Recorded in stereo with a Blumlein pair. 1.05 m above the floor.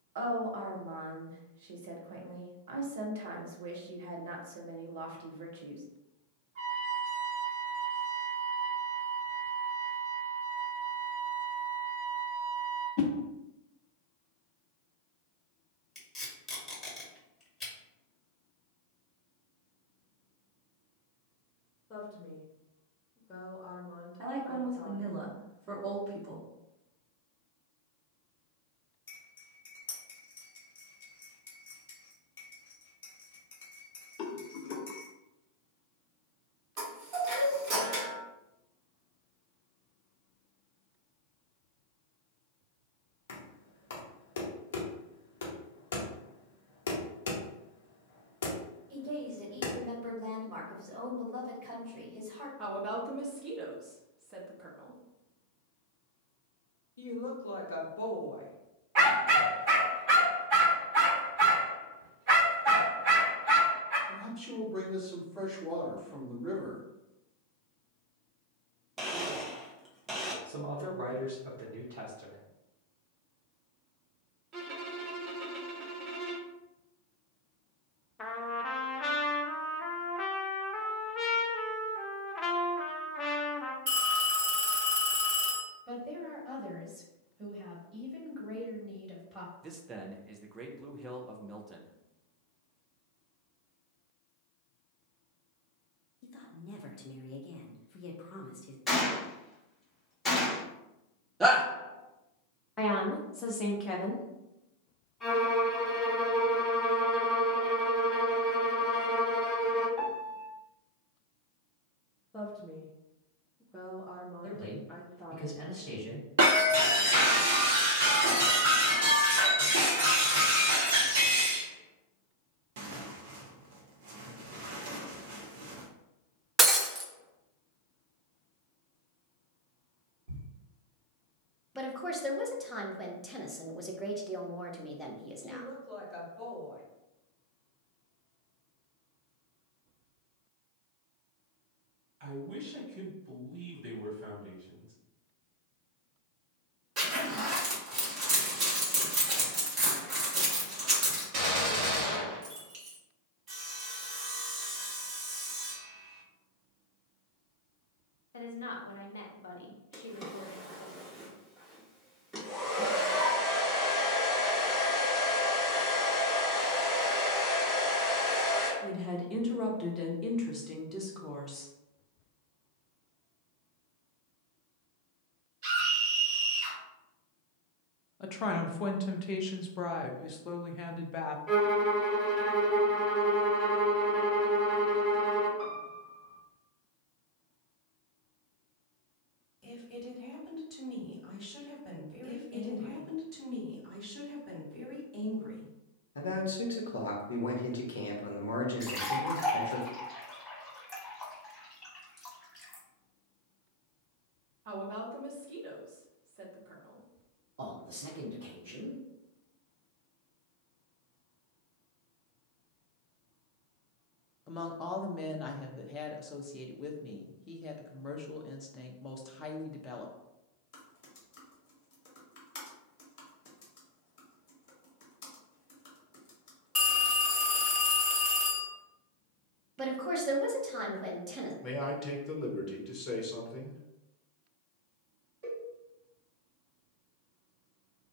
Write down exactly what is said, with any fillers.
Oh, Armand, she said quaintly, I sometimes wish you had not so many lofty virtues. Loved me. Well, Armand. I like one with vanilla for old people. He gazed at each remembered landmark of his own beloved country, his heart... How about the mosquitoes? Said the colonel. You look like a boy. Perhaps you will bring us some fresh water from the river. Some other writers of the New Testament. But there are others who have even greater need of pop. This, then, is the Great Blue Hill of Milton. He thought never to marry again, for he had promised his... Ah! I am, says Saint Kevin. Loved me. Well, Armand... Thirdly, I thought... Because Anastasia... But of course, there was a time when Tennyson was a great deal more to me than he is now. You look like a boy. I wish I could believe they were foundations. That is not what I meant, buddy. She reported. It had interrupted an interesting discourse. A triumph when temptation's bribe is slowly handed back. If it had happened to me, I should have been very if it had happened to me, I should have been very angry. About six o'clock, we went into camp on the margins of Central. How about the mosquitoes? Said the colonel. On the second occasion. Among all the men I have had associated with me, he had the commercial instinct most highly developed. But of course, there was a time when Tennyson... May I take the liberty to say something?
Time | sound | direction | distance
0.1 | a woman speaking | 55° right | 0.7 m
6.5 | a trumpet | 45° right | 1.6 m
13.0 | a whoosh | 40° left | 0.6 m
15.9 | tape being pulled | 5° left | 1.5 m
21.9 | a woman speaking | 15° left | 1.1 m
24.2 | a woman speaking | 35° right | 1.2 m
29.1 | cutlery clinking | 65° left | 0.9 m
34.2 | a rattle | 35° left | 0.6 m
36.8 | a chime | 30° right | 1.3 m
43.3 | knocking | 60° left | 0.6 m
48.9 | a woman speaking | 45° right | 1.5 m
52.6 | a woman speaking | 25° right | 1.0 m
57.0 | a woman speaking | 70° left | 0.7 m
59.0 | a dog barking | 40° right | 1.3 m
64.1 | a man speaking | 15° left | 1.4 m
69.0 | a blender | 20° right | 0.7 m
70.5 | a man speaking | 65° right | 0.8 m
74.5 | a violin | 35° right | 0.5 m
78.2 | a trumpet | 10° left | 0.5 m
83.9 | a phone ringing | 45° right | 1.6 m
85.9 | a woman speaking | 5° right | 1.5 m
89.6 | a man speaking | 25° right | 0.5 m
96.2 | a woman speaking | 40° left | 0.6 m
98.9 | a gunshot | 10° left | 1.2 m
101.4 | a shout | 10° right | 0.7 m
102.8 | a woman speaking | 20° left | 0.6 m
105.2 | a violin | 10° left | 1.7 m
110.0 | a piano | 10° right | 0.9 m
112.3 | a woman speaking | 5° right | 0.6 m
114.4 | a man speaking | 5° left | 1.6 m
116.4 | breaking glass | 60° right | 0.8 m
122.8 | tearing paper | 55° right | 0.5 m
126.6 | breaking glass | 15° right | 0.6 m
130.3 | a thud | 60° right | 1.1 m
131.8 | a woman speaking | straight ahead | 0.8 m
135.4 | a woman speaking | 10° left | 1.6 m
142.2 | a man speaking | 50° right | 1.7 m
147.0 | a zipper | 30° right | 1.1 m
151.3 | a gunshot | 40° right | 0.9 m
153.5 | sawing | 30° right | 0.9 m
158.3 | a woman speaking | 70° left | 0.6 m
159.9 | a drawer | 15° right | 1.2 m
162.3 | a hair dryer | 10° left | 1.7 m
168.8 | a woman speaking | 20° left | 0.9 m
175.6 | a scream | 45° right | 1.5 m
178.2 | a woman speaking | 35° left | 0.5 m
181.5 | a violin | 10° right | 0.8 m
185.6 | a piano | 45° right | 1.0 m
189.6 | a woman speaking | 10° left | 1.6 m
192.2 | a woman speaking | 40° right | 1.6 m
196.2 | a man speaking | 70° left | 0.8 m
198.8 | a splash | 10° left | 1.7 m
204.7 | a woman speaking | 50° right | 0.8 m
207.6 | a man speaking | 55° right | 0.7 m
214.5 | a woman speaking | 25° left | 0.6 m
220.7 | typing on a keyboard | 45° left | 0.9 m
226.8 | a phone ringing | 5° left | 1.0 m
229.8 | a woman speaking | 30° right | 1.0 m
231.6 | a man speaking | 25° left | 1.0 m
235.4 | a cowbell | 55° right | 1.4 m